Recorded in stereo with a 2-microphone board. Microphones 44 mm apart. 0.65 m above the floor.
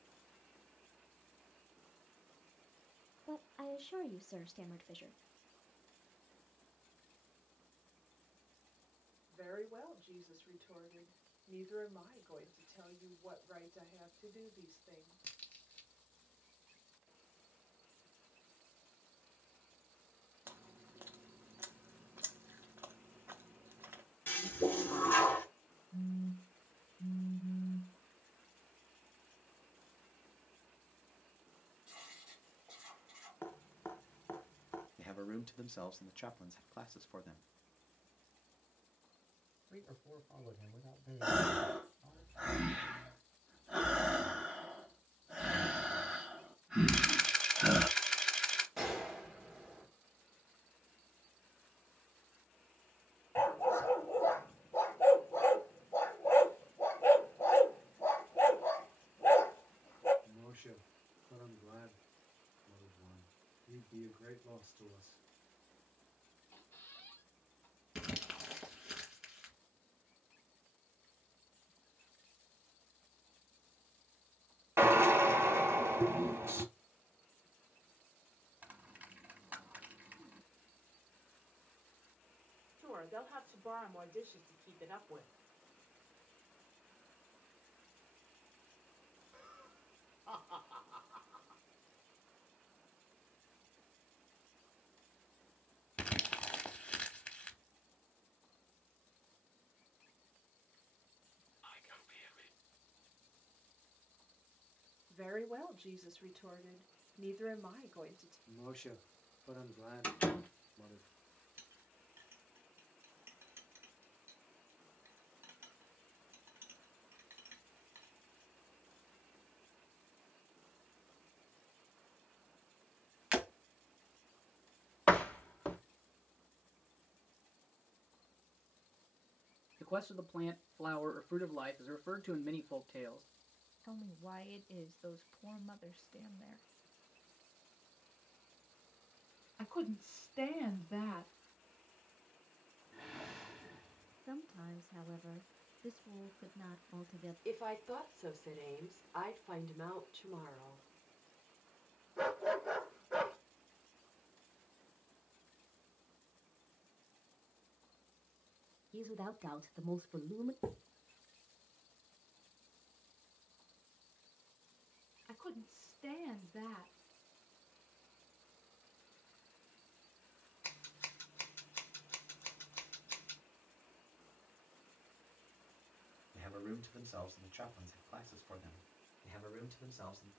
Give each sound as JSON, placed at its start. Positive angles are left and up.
{"t": 3.3, "sound": "a woman speaking", "side_deg": 5, "distance_m": 0.7}
{"t": 9.3, "sound": "a woman speaking", "side_deg": -30, "distance_m": 2.0}
{"t": 15.2, "sound": "a crack", "side_deg": 35, "distance_m": 0.9}
{"t": 20.5, "sound": "chewing", "side_deg": -60, "distance_m": 0.5}
{"t": 24.3, "sound": "a toilet flushing", "side_deg": 50, "distance_m": 0.9}
{"t": 25.9, "sound": "a phone buzzing", "side_deg": 25, "distance_m": 0.7}
{"t": 31.9, "sound": "writing", "side_deg": -15, "distance_m": 2.0}
{"t": 33.4, "sound": "dripping", "side_deg": 55, "distance_m": 0.8}
{"t": 35.0, "sound": "a man speaking", "side_deg": 20, "distance_m": 0.6}
{"t": 39.7, "sound": "a man speaking", "side_deg": 0, "distance_m": 1.0}
{"t": 41.2, "sound": "a gasp", "side_deg": -15, "distance_m": 1.5}
{"t": 46.9, "sound": "a camera shutter", "side_deg": 10, "distance_m": 0.7}
{"t": 48.8, "sound": "a gunshot", "side_deg": -5, "distance_m": 1.5}
{"t": 53.4, "sound": "a dog barking", "side_deg": 65, "distance_m": 0.9}
{"t": 60.2, "sound": "a man speaking", "side_deg": -35, "distance_m": 1.7}
{"t": 66.5, "sound": "a squeak", "side_deg": 50, "distance_m": 1.0}
{"t": 68.0, "sound": "crumpling", "side_deg": -5, "distance_m": 1.9}
{"t": 74.8, "sound": "a drill", "side_deg": -80, "distance_m": 1.0}
{"t": 78.6, "sound": "a dropped coin", "side_deg": -40, "distance_m": 0.9}
{"t": 82.8, "sound": "a woman speaking", "side_deg": -45, "distance_m": 2.0}
{"t": 89.3, "sound": "laughter", "side_deg": -20, "distance_m": 1.2}
{"t": 96.0, "sound": "crumpling", "side_deg": 25, "distance_m": 0.8}
{"t": 101.6, "sound": "whispering", "side_deg": 25, "distance_m": 0.8}
{"t": 105.1, "sound": "a woman speaking", "side_deg": -10, "distance_m": 1.2}
{"t": 108.5, "sound": "a man speaking", "side_deg": 10, "distance_m": 0.9}
{"t": 110.0, "sound": "a door slam", "side_deg": 30, "distance_m": 1.1}
{"t": 111.6, "sound": "a clink", "side_deg": -65, "distance_m": 2.0}
{"t": 123.3, "sound": "breaking glass", "side_deg": -25, "distance_m": 1.4}
{"t": 125.1, "sound": "a door slam", "side_deg": 30, "distance_m": 0.9}
{"t": 129.8, "sound": "a man speaking", "side_deg": 0, "distance_m": 0.6}
{"t": 133.8, "sound": "a woman speaking", "side_deg": 15, "distance_m": 0.5}
{"t": 139.6, "sound": "a woman speaking", "side_deg": 25, "distance_m": 1.0}
{"t": 142.9, "sound": "a whoosh", "side_deg": -10, "distance_m": 0.9}
{"t": 144.2, "sound": "a woman speaking", "side_deg": -20, "distance_m": 0.5}
{"t": 147.4, "sound": "a woman speaking", "side_deg": -5, "distance_m": 1.7}
{"t": 152.2, "sound": "a dog barking", "side_deg": -15, "distance_m": 1.1}
{"t": 158.9, "sound": "a woman speaking", "side_deg": -35, "distance_m": 0.7}
{"t": 160.6, "sound": "a thud", "side_deg": -30, "distance_m": 2.0}
{"t": 165.2, "sound": "a woman speaking", "side_deg": -5, "distance_m": 1.1}
{"t": 170.6, "sound": "scissors", "side_deg": 55, "distance_m": 0.7}
{"t": 176.3, "sound": "a man speaking", "side_deg": -55, "distance_m": 1.9}
{"t": 179.2, "sound": "a man speaking", "side_deg": 30, "distance_m": 1.8}